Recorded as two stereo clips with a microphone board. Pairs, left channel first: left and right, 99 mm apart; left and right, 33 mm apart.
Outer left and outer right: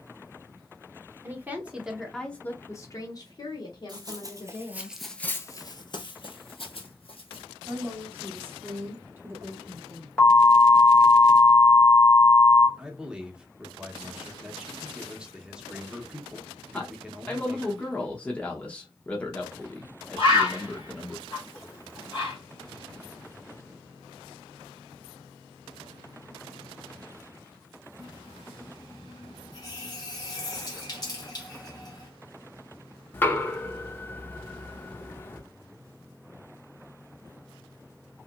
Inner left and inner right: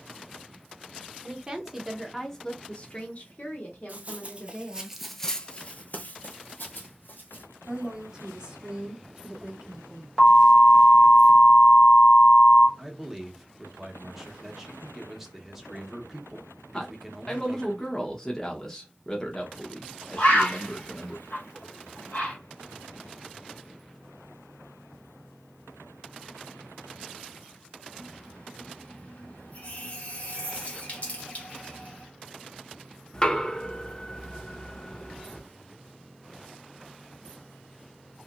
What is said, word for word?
and he fancied that her eyes looked with strange fury at him from under the veil. How long do you stay to the Ocean for? I believe, replied Mercer, that she can give us the history of her people. I, we can I'm a little girl, said Alice, rather doubtfully, as she remembered the number.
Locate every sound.
1.2 s a woman speaking: 20° right (ahead or behind), 1.0 m; by 4.9 s 50° left (ahead or behind), 1.7 m
3.9 s running footsteps: 45° right (ahead or behind), 0.9 m; by 7.5 s 70° left (ahead or behind), 1.5 m
7.7 s a woman speaking: 20° right (ahead or behind), 0.9 m
10.2 s an alarm: 10° left (ahead or behind), 2.0 m
12.8 s a man speaking: 10° right (ahead or behind), 0.7 m
16.7 s a man speaking: 15° left (ahead or behind), 0.6 m
20.2 s a bird: 55° left (ahead or behind), 1.5 m
28.0 s a running tap: 40° left (ahead or behind), 1.1 m
33.1 s knocking: 20° left (ahead or behind), 0.5 m